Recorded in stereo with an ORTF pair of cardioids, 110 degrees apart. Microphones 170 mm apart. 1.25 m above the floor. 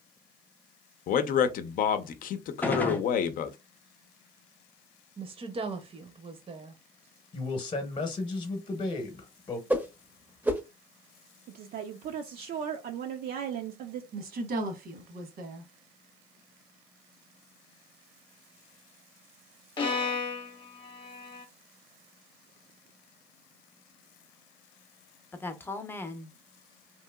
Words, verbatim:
Boyd directed Bob to keep the cutter away, but... Mister Delafield was there. You will send messages with the babe, Bo. It is that you put us ashore on one of the islands of this... Mister Delafield was there. But that tall man,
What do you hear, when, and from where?
1.1 s a man speaking: 55° left, 0.6 m
2.6 s a gunshot: 10° left, 0.5 m
5.2 s a woman speaking: 35° right, 0.7 m
7.3 s a man speaking: 30° left, 0.9 m
9.7 s a whoosh: 10° right, 0.7 m
11.5 s a woman speaking: 60° right, 0.5 m
14.1 s a woman speaking: 65° right, 1.0 m
19.8 s a violin: 30° left, 1.0 m
25.3 s a woman speaking: 10° left, 0.6 m